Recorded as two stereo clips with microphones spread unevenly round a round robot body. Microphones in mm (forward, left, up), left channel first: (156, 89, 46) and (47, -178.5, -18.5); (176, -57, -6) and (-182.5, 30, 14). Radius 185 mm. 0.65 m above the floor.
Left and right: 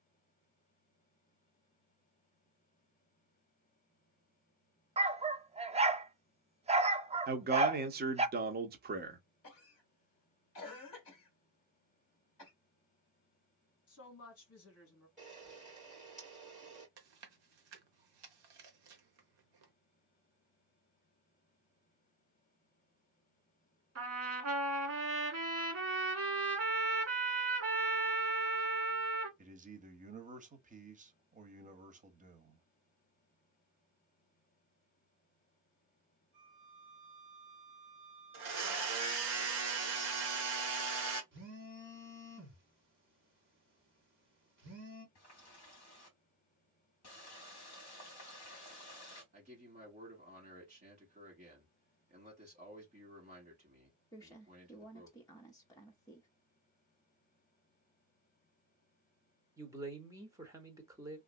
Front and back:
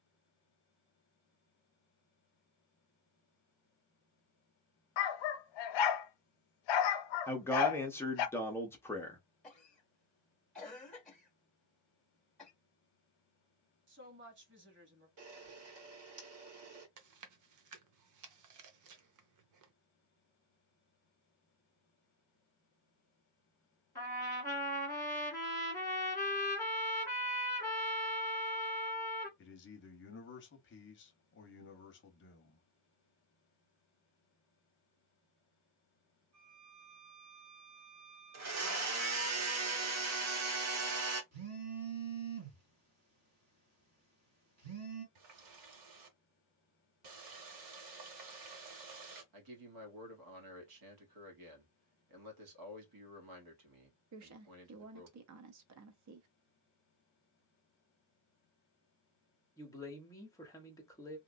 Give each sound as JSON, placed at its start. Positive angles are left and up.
{"t": 5.0, "sound": "a dog barking", "azimuth_deg": -35, "distance_m": 0.7}
{"t": 7.3, "sound": "a man speaking", "azimuth_deg": -90, "distance_m": 0.8}
{"t": 9.4, "sound": "a cough", "azimuth_deg": 65, "distance_m": 0.8}
{"t": 13.9, "sound": "a woman speaking", "azimuth_deg": 110, "distance_m": 1.4}
{"t": 15.2, "sound": "a camera shutter", "azimuth_deg": 165, "distance_m": 2.0}
{"t": 17.0, "sound": "chewing", "azimuth_deg": -150, "distance_m": 0.7}
{"t": 23.9, "sound": "a trumpet", "azimuth_deg": -95, "distance_m": 1.5}
{"t": 29.4, "sound": "a man speaking", "azimuth_deg": -65, "distance_m": 1.0}
{"t": 36.3, "sound": "a violin", "azimuth_deg": -170, "distance_m": 1.5}
{"t": 38.3, "sound": "a blender", "azimuth_deg": -140, "distance_m": 1.0}
{"t": 41.3, "sound": "a phone buzzing", "azimuth_deg": -145, "distance_m": 1.9}
{"t": 45.1, "sound": "a running tap", "azimuth_deg": 125, "distance_m": 1.3}
{"t": 49.3, "sound": "a man speaking", "azimuth_deg": -165, "distance_m": 1.6}
{"t": 54.1, "sound": "a woman speaking", "azimuth_deg": 160, "distance_m": 0.7}
{"t": 59.6, "sound": "a man speaking", "azimuth_deg": -80, "distance_m": 1.1}